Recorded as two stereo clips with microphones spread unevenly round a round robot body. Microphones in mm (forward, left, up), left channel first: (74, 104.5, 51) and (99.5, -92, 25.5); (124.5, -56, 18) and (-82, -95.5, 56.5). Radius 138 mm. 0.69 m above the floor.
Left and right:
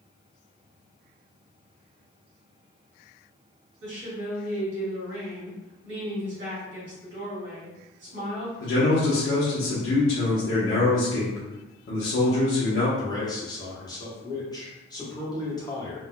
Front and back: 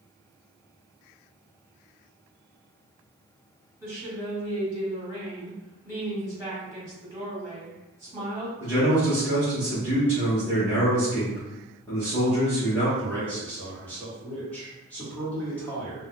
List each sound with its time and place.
3.8 s a woman speaking: 90° right, 1.6 m
8.6 s a man speaking: 85° left, 0.9 m
13.0 s a man speaking: 45° left, 1.1 m